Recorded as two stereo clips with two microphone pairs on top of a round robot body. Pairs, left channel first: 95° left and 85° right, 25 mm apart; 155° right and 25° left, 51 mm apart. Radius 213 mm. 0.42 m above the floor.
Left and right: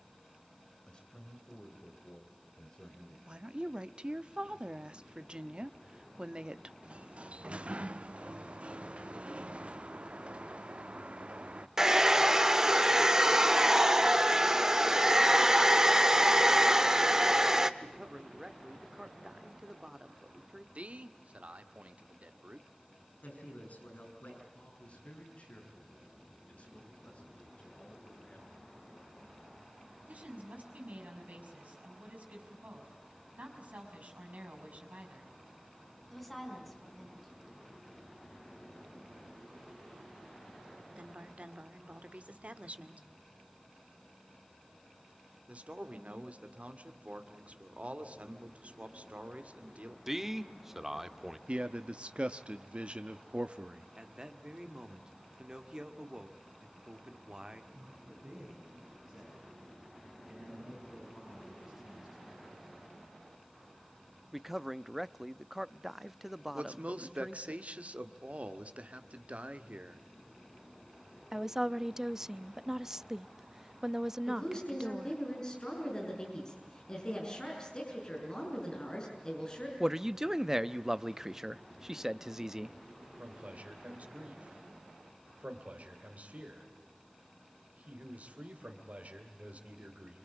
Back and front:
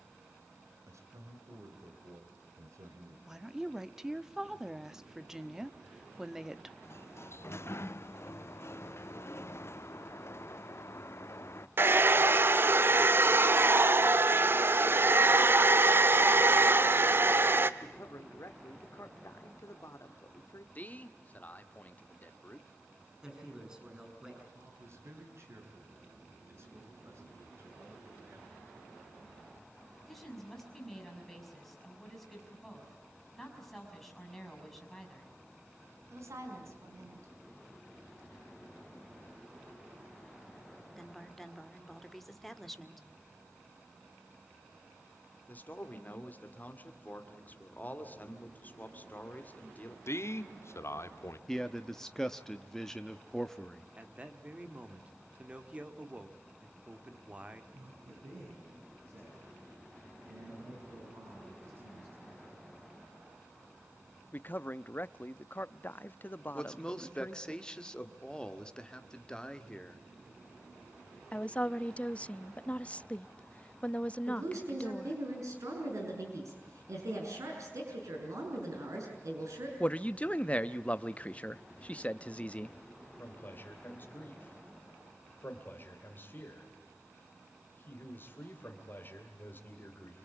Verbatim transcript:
Why don't you write to your father? Asked Virginia, when they had recovered correctly, the cart dived to the bottom, forty-three. See, said I, pointing to the dead brute. The feelers were held quick. Bob was very cheerful. It spoke pleasantly to all of the family. Decisions must be made on the basis of what is good for both, not the selfish or narrow wish of either. There was silence for a minute. Dunbar, Dunbar, and Balderby's establishment. The store we know is the Township Vortex, where all assembled to swap stories and deal. See, said I, pointing. He had a disgusted vision of Porphyry. At that very moment, Pinocchio awoke and opened wide. The big, said Recovering directly, the cart dived to the bottom. What's most vexatious of all is to have to die here. I was already dozing, but not asleep, when there was a knock at the door. The bigger and stronger than the biggies. And if they have sharp sticks which are longer than ours, they will sure... What are you doing there, you lovely creature? She said to Zizi. From pleasure comes grief. From pleasure comes fear. He who is free from pleasure knows neither grief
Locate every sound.
0.9 s a man speaking: 35° left, 2.5 m
3.3 s a woman speaking: 50° right, 1.1 m
6.8 s a sliding door: 130° right, 0.6 m
11.8 s a hair dryer: 20° right, 0.7 m
17.8 s a man speaking: 155° right, 1.5 m
20.8 s a man speaking: 105° right, 1.7 m
23.2 s a man speaking: 100° left, 9.5 m
24.5 s a man speaking: 55° left, 7 m
30.1 s a woman speaking: 70° right, 5.5 m
36.1 s a woman speaking: 5° left, 5 m
41.0 s a woman speaking: 70° right, 1.7 m
45.5 s a man speaking: 105° right, 2.5 m
50.1 s a man speaking: 165° right, 1.7 m
51.5 s a man speaking: 75° right, 1.0 m
54.0 s a man speaking: 35° right, 2.5 m
57.7 s a man speaking: 10° right, 8 m
64.3 s a man speaking: 170° right, 0.8 m
66.5 s a man speaking: 85° right, 1.9 m
71.3 s a woman speaking: 140° right, 0.9 m
74.3 s a woman speaking: 30° left, 6.5 m
79.8 s a man speaking: 140° right, 0.9 m
83.2 s a man speaking: 105° right, 3 m